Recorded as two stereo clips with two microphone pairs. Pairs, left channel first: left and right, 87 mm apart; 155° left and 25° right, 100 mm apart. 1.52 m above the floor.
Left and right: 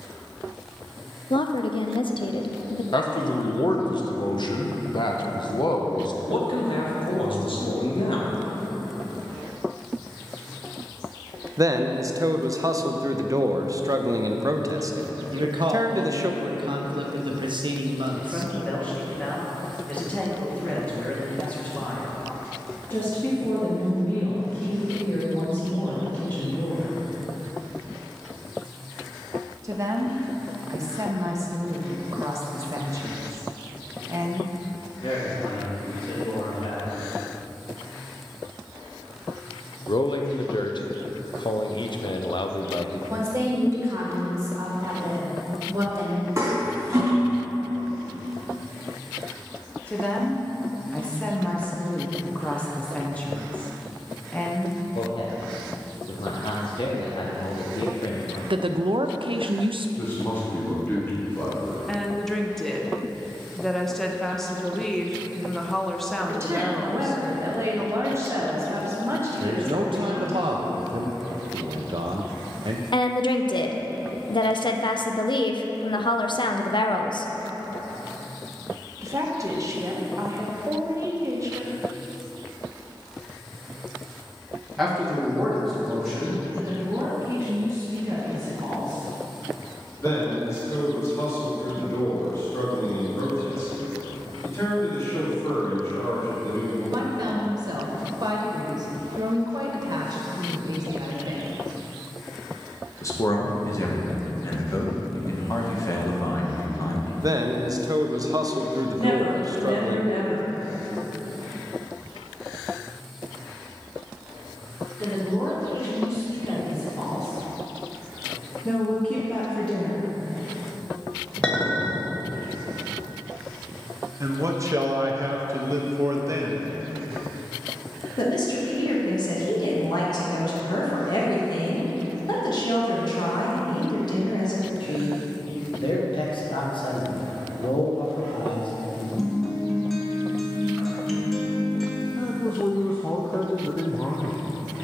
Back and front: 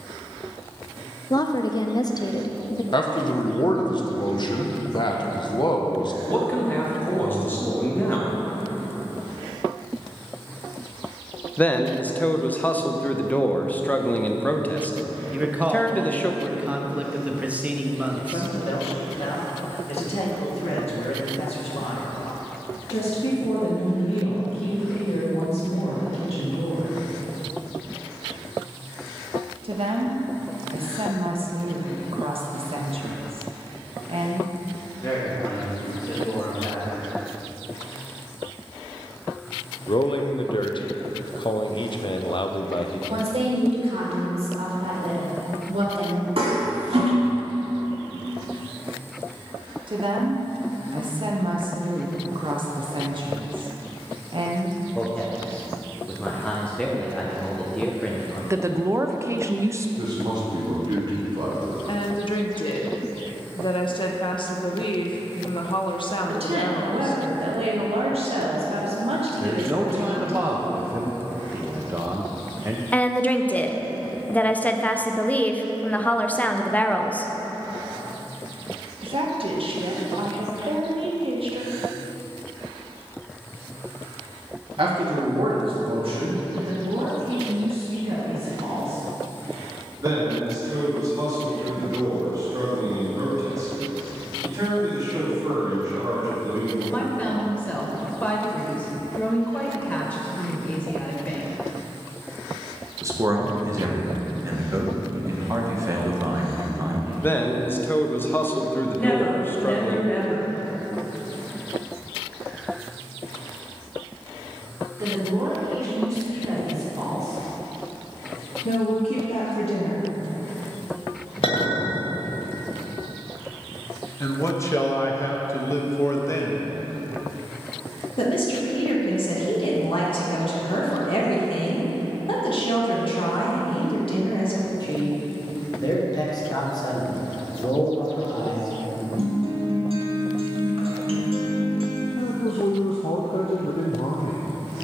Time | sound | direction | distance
1.3 | a woman speaking | 105° left | 0.6 m
2.9 | a man speaking | 115° left | 0.9 m
6.2 | a man speaking | 85° left | 1.5 m
11.6 | a man speaking | 130° right | 0.5 m
15.3 | a man speaking | 95° right | 0.7 m
18.2 | a man speaking | 165° left | 1.8 m
22.9 | a woman speaking | 160° left | 3 m
29.6 | a woman speaking | 35° right | 0.9 m
35.0 | a man speaking | 105° left | 2.5 m
39.9 | a man speaking | 115° left | 0.6 m
43.1 | a woman speaking | 30° right | 2.0 m
46.4 | a toilet flushing | 35° right | 2.5 m
49.9 | a woman speaking | 15° left | 0.9 m
55.0 | a man speaking | 80° left | 0.8 m
58.5 | a woman speaking | 80° right | 0.5 m
60.0 | a man speaking | 25° left | 1.1 m
61.9 | a woman speaking | 175° left | 0.9 m
66.3 | a woman speaking | 30° right | 1.6 m
69.4 | a man speaking | 80° right | 0.5 m
72.9 | a woman speaking | 85° left | 0.6 m
79.0 | a woman speaking | 40° right | 1.2 m
84.8 | a man speaking | straight ahead | 1.9 m
86.5 | a woman speaking | 45° right | 2 m
90.0 | a man speaking | 35° left | 3 m
96.9 | a woman speaking | 130° right | 1.3 m
103.0 | a man speaking | 35° left | 1.2 m
107.2 | a man speaking | 135° right | 0.7 m
109.0 | a woman speaking | 80° left | 1.9 m
115.0 | a woman speaking | 35° left | 2.5 m
118.7 | a woman speaking | 165° left | 1.0 m
121.4 | a clink | 165° left | 1.3 m
124.2 | a man speaking | 145° right | 0.8 m
128.2 | a woman speaking | 125° left | 1.8 m
134.8 | a man speaking | 105° left | 1.4 m
139.2 | a guitar | 5° left | 1.4 m
142.2 | a man speaking | 155° left | 0.6 m